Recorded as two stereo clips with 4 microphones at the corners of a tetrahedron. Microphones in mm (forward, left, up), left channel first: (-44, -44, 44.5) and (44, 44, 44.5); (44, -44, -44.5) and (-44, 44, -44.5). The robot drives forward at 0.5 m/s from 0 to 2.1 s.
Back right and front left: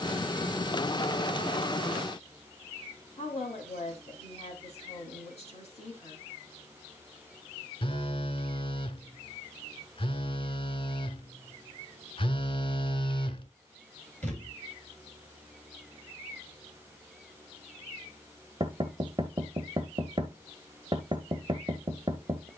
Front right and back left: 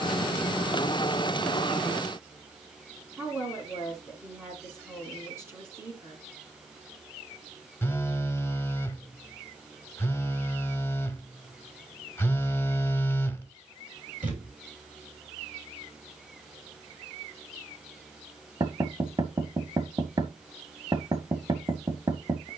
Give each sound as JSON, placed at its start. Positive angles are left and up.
{"t": 3.2, "sound": "a woman speaking", "azimuth_deg": -160, "distance_m": 3.0}
{"t": 7.8, "sound": "a phone buzzing", "azimuth_deg": -110, "distance_m": 0.8}
{"t": 14.2, "sound": "a thud", "azimuth_deg": 145, "distance_m": 6.5}
{"t": 18.6, "sound": "knocking", "azimuth_deg": 90, "distance_m": 1.5}